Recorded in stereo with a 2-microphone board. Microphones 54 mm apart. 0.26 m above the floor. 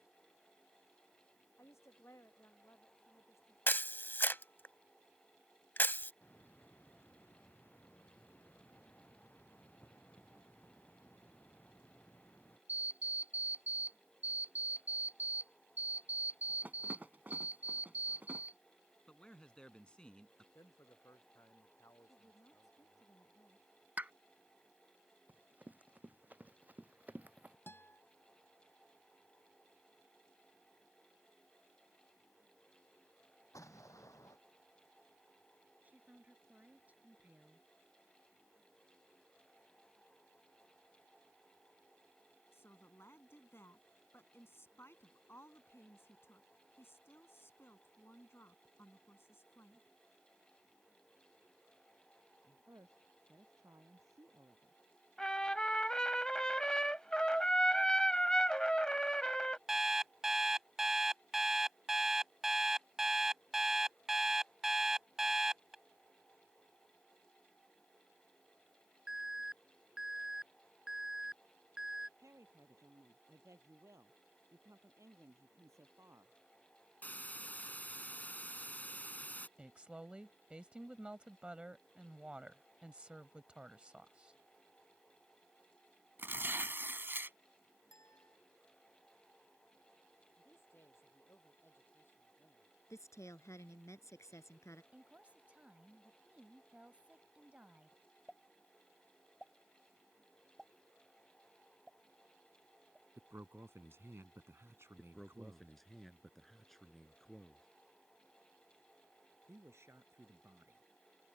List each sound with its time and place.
1.6 s a woman speaking: 55° left (ahead or behind)
3.7 s a camera shutter: 40° left (ahead or behind)
6.2 s a hiss: 35° left (ahead or behind)
12.7 s an alarm clock: 35° right (ahead or behind)
19.1 s a man speaking: 15° left (ahead or behind)
20.6 s a man speaking: 70° left (ahead or behind)
22.0 s a woman speaking: 85° left
24.0 s a pop: 35° right (ahead or behind)
25.3 s running footsteps: 30° right (ahead or behind)
27.7 s a guitar: 45° left (ahead or behind)
33.5 s an explosion: 75° left (ahead or behind)
35.8 s a woman speaking: 30° right (ahead or behind)
42.5 s a woman speaking: 50° left (ahead or behind)
52.4 s a woman speaking: 80° right
55.2 s a trumpet: 15° left (ahead or behind)
59.7 s an alarm clock: 10° right (ahead or behind)
69.1 s an alarm: 10° right (ahead or behind)
72.2 s a woman speaking: 65° right (ahead or behind)
77.0 s a hiss: 30° left (ahead or behind)
79.6 s a woman speaking: 20° right (ahead or behind)
86.2 s tearing paper: 45° right (ahead or behind)
87.9 s a clink: 70° left (ahead or behind)
90.4 s a man speaking: 50° left (ahead or behind)
92.9 s a woman speaking: 70° left (ahead or behind)
94.9 s a woman speaking: 25° right (ahead or behind)
98.3 s a pop: 5° right (ahead or behind)
103.2 s a man speaking: 55° right (ahead or behind)
105.0 s a man speaking: 5° left (ahead or behind)
109.5 s a man speaking: 55° right (ahead or behind)